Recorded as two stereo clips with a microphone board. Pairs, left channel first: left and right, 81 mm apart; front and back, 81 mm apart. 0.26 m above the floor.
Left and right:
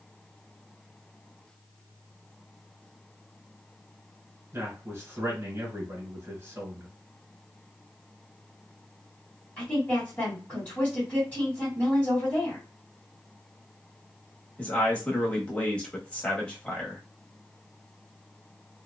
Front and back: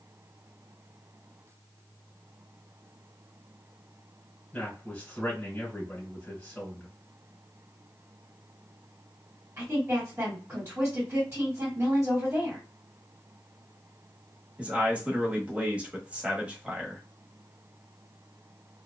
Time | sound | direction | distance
4.5 | a man speaking | 65° right | 1.8 m
9.6 | a woman speaking | 155° left | 1.7 m
14.6 | a man speaking | 140° left | 0.9 m